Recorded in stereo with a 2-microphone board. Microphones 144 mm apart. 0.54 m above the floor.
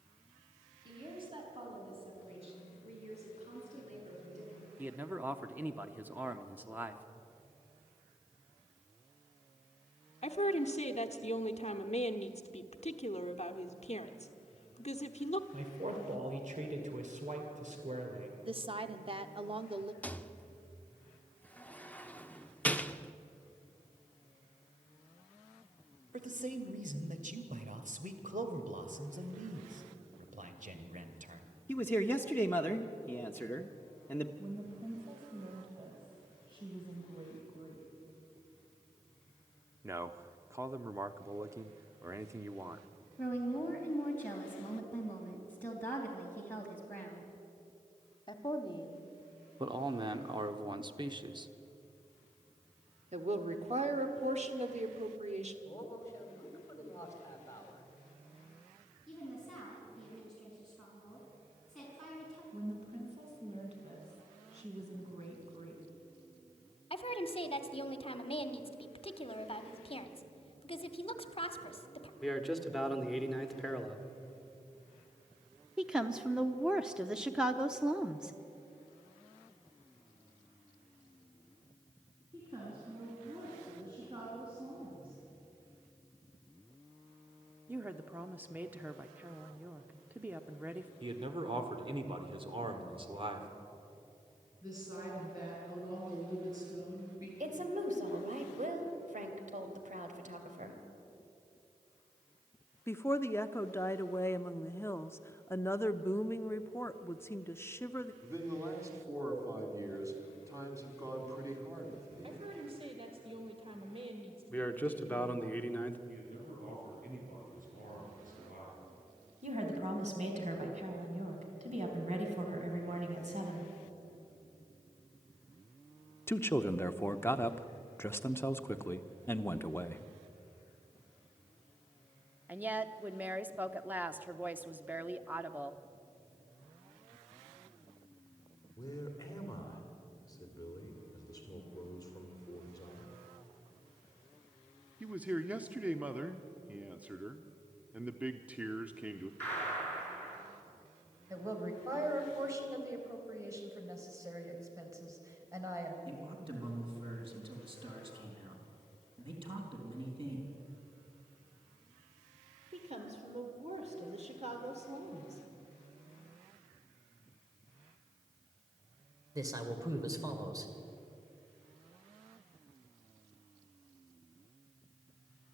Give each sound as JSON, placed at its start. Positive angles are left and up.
{"t": 0.8, "sound": "a woman speaking", "side_deg": -30, "distance_m": 5.0}
{"t": 4.8, "sound": "a man speaking", "side_deg": -15, "distance_m": 0.9}
{"t": 10.2, "sound": "a woman speaking", "side_deg": 50, "distance_m": 1.0}
{"t": 15.5, "sound": "a man speaking", "side_deg": -60, "distance_m": 2.0}
{"t": 18.4, "sound": "a woman speaking", "side_deg": -40, "distance_m": 1.0}
{"t": 20.0, "sound": "a rattle", "side_deg": 10, "distance_m": 0.6}
{"t": 26.1, "sound": "a man speaking", "side_deg": -60, "distance_m": 2.0}
{"t": 31.7, "sound": "a man speaking", "side_deg": 15, "distance_m": 0.8}
{"t": 34.4, "sound": "a woman speaking", "side_deg": -35, "distance_m": 3.0}
{"t": 39.8, "sound": "a man speaking", "side_deg": -20, "distance_m": 0.8}
{"t": 43.2, "sound": "a woman speaking", "side_deg": 15, "distance_m": 3.0}
{"t": 48.3, "sound": "a woman speaking", "side_deg": 30, "distance_m": 1.6}
{"t": 49.6, "sound": "a man speaking", "side_deg": -35, "distance_m": 1.1}
{"t": 53.1, "sound": "a woman speaking", "side_deg": -50, "distance_m": 1.6}
{"t": 55.6, "sound": "a man speaking", "side_deg": 20, "distance_m": 3.5}
{"t": 59.1, "sound": "a woman speaking", "side_deg": 0, "distance_m": 5.5}
{"t": 62.5, "sound": "a woman speaking", "side_deg": -50, "distance_m": 5.0}
{"t": 66.9, "sound": "a woman speaking", "side_deg": 40, "distance_m": 1.3}
{"t": 72.2, "sound": "a man speaking", "side_deg": 0, "distance_m": 1.7}
{"t": 75.8, "sound": "a woman speaking", "side_deg": -5, "distance_m": 0.8}
{"t": 82.3, "sound": "a woman speaking", "side_deg": -35, "distance_m": 5.0}
{"t": 87.7, "sound": "a woman speaking", "side_deg": -15, "distance_m": 0.8}
{"t": 91.0, "sound": "a man speaking", "side_deg": -40, "distance_m": 2.0}
{"t": 94.6, "sound": "a woman speaking", "side_deg": -25, "distance_m": 8.0}
{"t": 97.4, "sound": "a woman speaking", "side_deg": -60, "distance_m": 2.5}
{"t": 102.9, "sound": "a woman speaking", "side_deg": 15, "distance_m": 0.7}
{"t": 108.2, "sound": "a man speaking", "side_deg": -20, "distance_m": 3.5}
{"t": 112.2, "sound": "a woman speaking", "side_deg": -40, "distance_m": 1.8}
{"t": 114.5, "sound": "a man speaking", "side_deg": 10, "distance_m": 1.2}
{"t": 116.1, "sound": "a man speaking", "side_deg": -70, "distance_m": 6.5}
{"t": 119.4, "sound": "a woman speaking", "side_deg": -55, "distance_m": 4.0}
{"t": 126.3, "sound": "a man speaking", "side_deg": 15, "distance_m": 0.8}
{"t": 132.5, "sound": "a woman speaking", "side_deg": -10, "distance_m": 0.8}
{"t": 138.8, "sound": "a man speaking", "side_deg": 25, "distance_m": 2.5}
{"t": 145.0, "sound": "a man speaking", "side_deg": -10, "distance_m": 0.8}
{"t": 149.4, "sound": "a gunshot", "side_deg": 10, "distance_m": 6.5}
{"t": 151.3, "sound": "a woman speaking", "side_deg": -20, "distance_m": 3.5}
{"t": 156.1, "sound": "a man speaking", "side_deg": -35, "distance_m": 4.5}
{"t": 162.7, "sound": "a woman speaking", "side_deg": -50, "distance_m": 2.0}
{"t": 169.3, "sound": "a man speaking", "side_deg": -25, "distance_m": 2.5}